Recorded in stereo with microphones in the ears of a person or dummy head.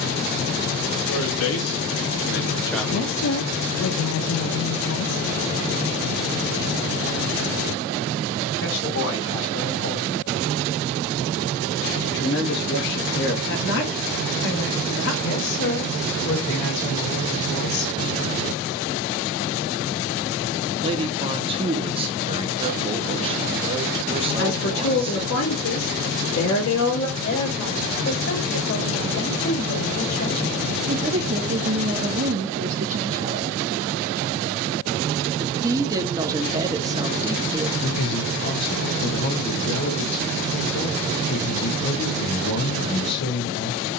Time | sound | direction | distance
1.1 | a man speaking | 75° left (ahead or behind) | 2.5 m
2.9 | a woman speaking | 85° left | 0.6 m
8.6 | a man speaking | 80° left | 3 m
12.1 | a man speaking | 55° left (ahead or behind) | 1.4 m
13.5 | a woman speaking | 75° left (ahead or behind) | 3 m
15.2 | a woman speaking | 65° left (ahead or behind) | 3 m
20.8 | a man speaking | 30° right (ahead or behind) | 0.6 m
24.4 | a woman speaking | 80° left | 2.5 m
27.2 | a woman speaking | 75° left (ahead or behind) | 3 m
30.9 | a woman speaking | 35° right (ahead or behind) | 0.9 m
35.4 | a woman speaking | 15° right (ahead or behind) | 1.2 m
37.8 | a man speaking | 60° left (ahead or behind) | 1.2 m